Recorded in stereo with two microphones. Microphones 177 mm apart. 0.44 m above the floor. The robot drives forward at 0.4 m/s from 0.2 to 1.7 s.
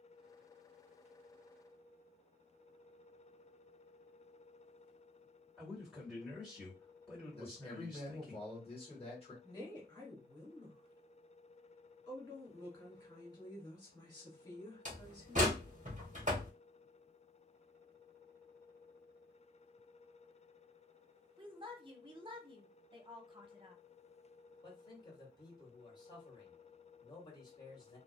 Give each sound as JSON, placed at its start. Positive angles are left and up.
{"t": 5.6, "sound": "a man speaking", "side_deg": -5, "distance_m": 1.6}
{"t": 7.3, "sound": "a man speaking", "side_deg": 35, "distance_m": 1.4}
{"t": 9.4, "sound": "a woman speaking", "side_deg": 25, "distance_m": 1.4}
{"t": 14.8, "sound": "a door slam", "side_deg": -45, "distance_m": 1.2}
{"t": 21.4, "sound": "a woman speaking", "side_deg": -30, "distance_m": 0.8}
{"t": 24.6, "sound": "a man speaking", "side_deg": 25, "distance_m": 1.5}